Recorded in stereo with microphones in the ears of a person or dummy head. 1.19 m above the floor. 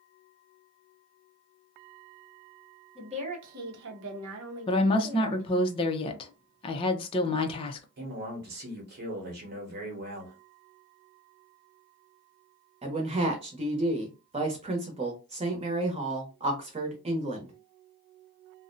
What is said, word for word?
The barricade had been not only... But I must not repose there yet. I had still my task. I came along to see you killed, as you know very well. Edwin Hatch, D D, Vice Principal, Saint Mary Hall, Oxford, England.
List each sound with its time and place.
3.0 s a woman speaking: 25° right (ahead or behind), 1.0 m; by 5.5 s 60° right (ahead or behind), 0.9 m
4.7 s a woman speaking: 25° left (ahead or behind), 0.5 m
8.0 s a man speaking: 50° right (ahead or behind), 1.0 m
12.8 s a woman speaking: 25° right (ahead or behind), 0.7 m